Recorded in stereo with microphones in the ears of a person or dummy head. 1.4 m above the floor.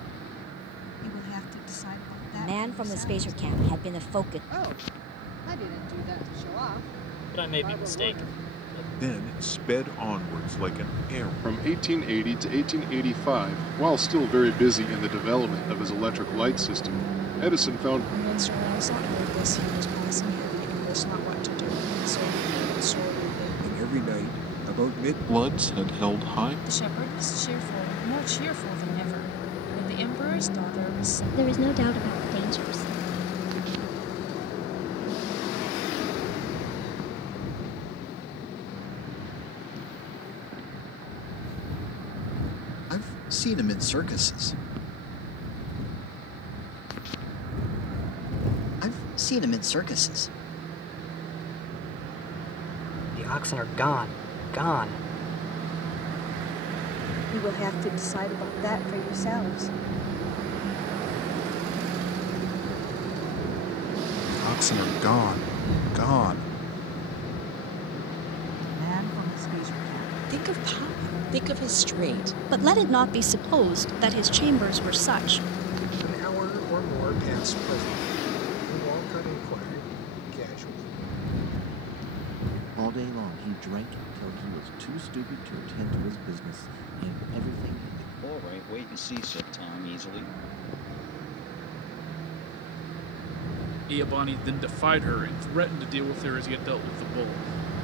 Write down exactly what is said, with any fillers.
You will have to decide about that. The man from the spacer camp had been the focus. Oh, I didn't do that to show off. But I made a mistake. Then sped onwards like an arrow. From eighteen eighty to eighteen eighty-five, while still very busy in the development of his electric light system, Edison found... I'm not sure I saw this. He was passing here. That's not what to do. So he sort of... And every night, about mid... Floods had held high. The shepherd was cheerful, more cheerful than ever. And the emperor's daughter was... There is no doubt about the dangers. Seen him in circuses. I've seen him in circuses. The oxen are gone. Gone. You will have to decide about that for yourselves. The oxen are gone. Gone. Man from the spacer camp. Think of power. Think of his strait. But let it not be supposed that his chambers were such. An hour or more past present. Walcott inquired casually. All day long he drank until he was too stupid to attend to his business and everything. All right, wait and see, said Tom easily. Eabani then defied her and threatened to deal with her as he had dealt with the bull.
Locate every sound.
1.0 s a woman speaking: 70° left (ahead or behind)
2.3 s a woman speaking: 30° right (ahead or behind)
4.5 s a woman speaking: 65° right (ahead or behind)
7.3 s a man speaking: 45° left (ahead or behind)
9.0 s a man speaking: centre (ahead or behind)
11.4 s a man speaking: 5° right (ahead or behind)
18.1 s a woman speaking: 60° right (ahead or behind)
23.6 s a man speaking: 55° right (ahead or behind)
25.3 s a man speaking: 5° right (ahead or behind)
26.7 s a woman speaking: 55° left (ahead or behind)
31.4 s a woman speaking: 65° left (ahead or behind)
42.9 s a man speaking: 70° left (ahead or behind)
48.8 s a man speaking: 85° left
53.2 s a man speaking: 5° left (ahead or behind)
57.3 s a woman speaking: 10° left (ahead or behind)
64.3 s a man speaking: 65° left (ahead or behind)
68.6 s a woman speaking: 65° right (ahead or behind)
70.3 s a woman speaking: 55° right (ahead or behind)
72.5 s a woman speaking: 85° right
76.0 s a man speaking: 55° left (ahead or behind)
82.8 s a man speaking: 70° right (ahead or behind)
88.2 s a man speaking: 45° left (ahead or behind)
93.9 s a man speaking: 60° right (ahead or behind)